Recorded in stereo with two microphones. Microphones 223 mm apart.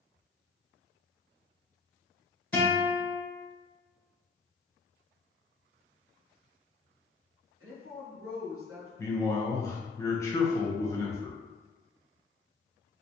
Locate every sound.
2.5 s a guitar: 5° left (ahead or behind), 1.0 m
7.6 s a woman speaking: 75° right (ahead or behind), 1.4 m
9.0 s a man speaking: 10° left (ahead or behind), 0.9 m